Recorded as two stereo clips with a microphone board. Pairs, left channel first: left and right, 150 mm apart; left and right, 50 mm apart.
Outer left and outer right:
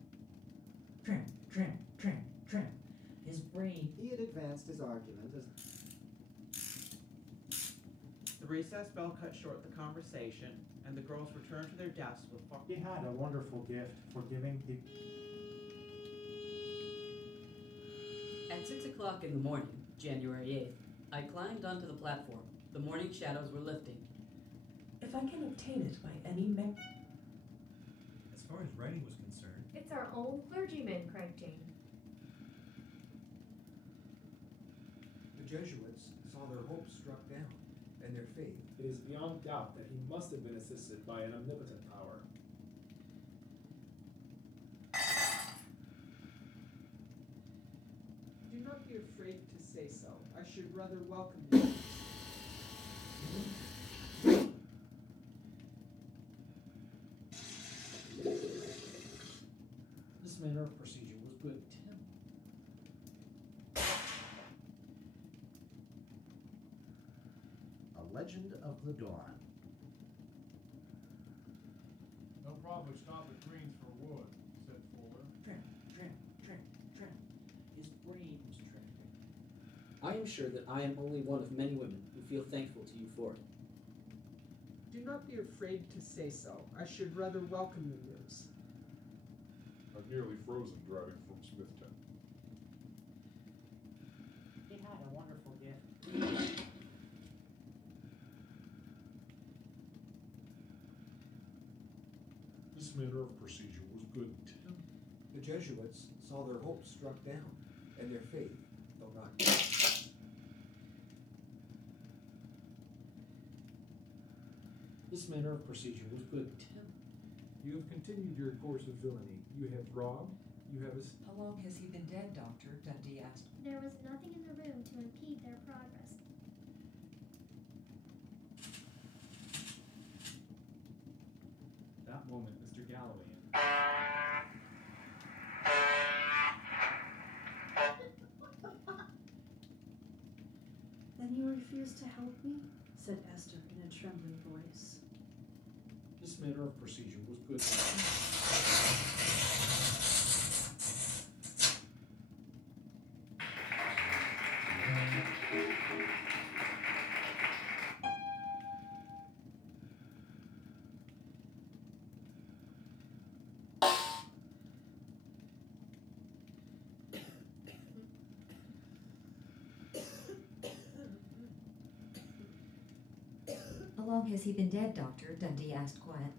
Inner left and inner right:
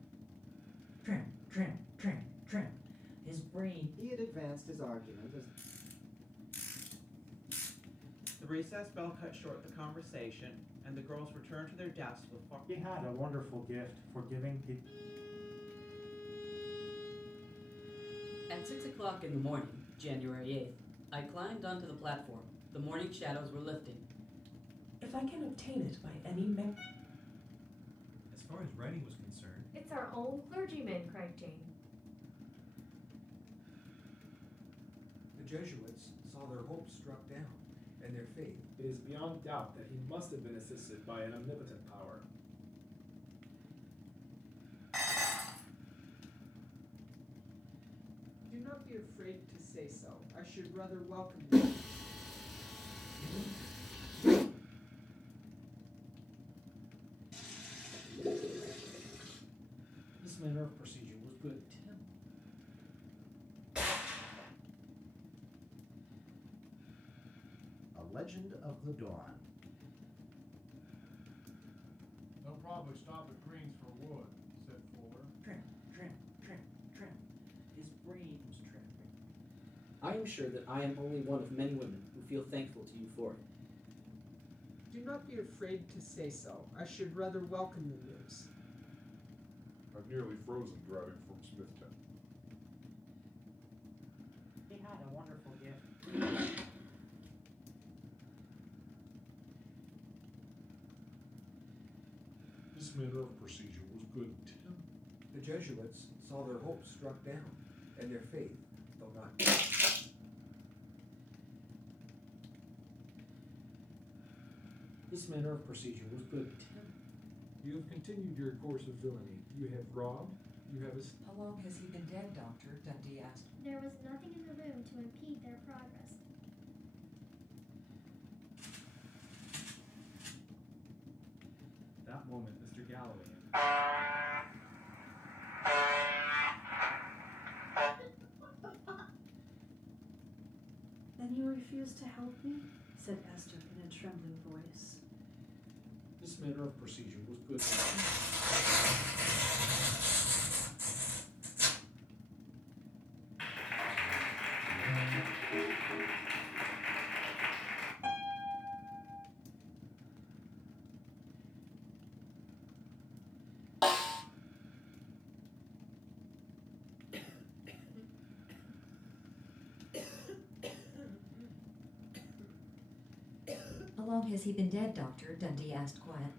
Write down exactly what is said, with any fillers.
Trim, trim, trim, trim. His brain... He had advanced his argument as... The recess bell cut short the conversation, and the girls returned to their desks with... He had a wonderful gift for giving people... At six o'clock in the morning, January eighth, I climbed onto the platform. The morning shadows were lifting. If I can obtain it by any me... As far as writing was concerned... It's our own clergyman, cried Jane. The Jesuits saw their hopes struck down, and their faith. It is beyond doubt that he must have been assisted by an omnipotent power. Do not be afraid to say so. I should rather welcome you. This manner of procedure was good, Tim. A Legend of the Dawn. They'll probably stop at Green's for wood, said Fuller. Trim, trim, trim, trim. His brain was trembling. I am sure that I am only one of many women who feel thankful to you for it. Do not be afraid to say so. I should rather welcome the news. I'm nearly frozen driving from Smithtown. He had a wonderful gift. This manner of procedure was good, Tim. The Jesuits saw their hopes struck down, and their faith, though not... This manner of procedure was good, Tim. You have continued your course of villainy. You have robbed, you have... A... How long has he been dead, Doctor? Dundee asked. There was nothing in the room to impede their progress. At that moment, Mister Galloway entered. Then you refuse to help me? Said Esther in a trembling voice. This manner of procedure was good. How long has he been dead, Doctor? Dundee asked quiet.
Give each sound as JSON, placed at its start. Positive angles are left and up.
{"t": 1.0, "sound": "a man speaking", "side_deg": 0, "distance_m": 1.9}
{"t": 4.0, "sound": "a man speaking", "side_deg": -20, "distance_m": 1.4}
{"t": 5.6, "sound": "a rattle", "side_deg": 40, "distance_m": 0.8}
{"t": 8.4, "sound": "a woman speaking", "side_deg": -5, "distance_m": 1.1}
{"t": 12.7, "sound": "a man speaking", "side_deg": -25, "distance_m": 1.4}
{"t": 14.8, "sound": "a violin", "side_deg": 25, "distance_m": 1.6}
{"t": 18.5, "sound": "a man speaking", "side_deg": 0, "distance_m": 1.2}
{"t": 25.0, "sound": "a woman speaking", "side_deg": -10, "distance_m": 1.8}
{"t": 26.8, "sound": "a violin", "side_deg": -5, "distance_m": 1.7}
{"t": 28.3, "sound": "a man speaking", "side_deg": -20, "distance_m": 1.2}
{"t": 29.7, "sound": "a woman speaking", "side_deg": -5, "distance_m": 2.0}
{"t": 35.4, "sound": "a man speaking", "side_deg": -5, "distance_m": 1.9}
{"t": 38.8, "sound": "a man speaking", "side_deg": -30, "distance_m": 1.8}
{"t": 44.9, "sound": "dishes clattering", "side_deg": -5, "distance_m": 1.9}
{"t": 48.5, "sound": "a woman speaking", "side_deg": -15, "distance_m": 2.0}
{"t": 51.5, "sound": "a whoosh", "side_deg": 5, "distance_m": 0.5}
{"t": 57.3, "sound": "a toilet flushing", "side_deg": 0, "distance_m": 2.0}
{"t": 60.2, "sound": "a man speaking", "side_deg": -20, "distance_m": 2.5}
{"t": 63.8, "sound": "a gunshot", "side_deg": -20, "distance_m": 2.0}
{"t": 67.9, "sound": "a man speaking", "side_deg": 0, "distance_m": 1.1}
{"t": 72.4, "sound": "a man speaking", "side_deg": 15, "distance_m": 2.0}
{"t": 75.4, "sound": "a man speaking", "side_deg": -45, "distance_m": 2.0}
{"t": 80.0, "sound": "a man speaking", "side_deg": -35, "distance_m": 1.8}
{"t": 84.9, "sound": "a woman speaking", "side_deg": 10, "distance_m": 1.4}
{"t": 89.9, "sound": "a man speaking", "side_deg": -40, "distance_m": 2.0}
{"t": 94.7, "sound": "a man speaking", "side_deg": -30, "distance_m": 1.5}
{"t": 96.0, "sound": "a drawer", "side_deg": -35, "distance_m": 0.7}
{"t": 102.7, "sound": "a man speaking", "side_deg": 0, "distance_m": 1.1}
{"t": 105.3, "sound": "a man speaking", "side_deg": -50, "distance_m": 1.9}
{"t": 109.4, "sound": "crumpling", "side_deg": -50, "distance_m": 0.9}
{"t": 115.1, "sound": "a man speaking", "side_deg": -50, "distance_m": 1.9}
{"t": 117.6, "sound": "a man speaking", "side_deg": 15, "distance_m": 1.1}
{"t": 121.2, "sound": "a woman speaking", "side_deg": -5, "distance_m": 2.5}
{"t": 123.6, "sound": "a woman speaking", "side_deg": 5, "distance_m": 1.3}
{"t": 128.6, "sound": "a bird", "side_deg": -20, "distance_m": 2.5}
{"t": 132.0, "sound": "a man speaking", "side_deg": 25, "distance_m": 1.8}
{"t": 133.5, "sound": "a buzzer", "side_deg": -80, "distance_m": 2.0}
{"t": 138.0, "sound": "laughter", "side_deg": -20, "distance_m": 2.0}
{"t": 141.2, "sound": "a woman speaking", "side_deg": -25, "distance_m": 1.7}
{"t": 146.2, "sound": "a man speaking", "side_deg": 0, "distance_m": 2.0}
{"t": 147.6, "sound": "tearing paper", "side_deg": -50, "distance_m": 2.5}
{"t": 153.4, "sound": "a clap", "side_deg": 5, "distance_m": 1.1}
{"t": 158.0, "sound": "a piano", "side_deg": -45, "distance_m": 1.3}
{"t": 163.8, "sound": "a snare drum", "side_deg": 0, "distance_m": 0.7}
{"t": 167.1, "sound": "a cough", "side_deg": -25, "distance_m": 1.1}
{"t": 174.0, "sound": "a woman speaking", "side_deg": 5, "distance_m": 1.5}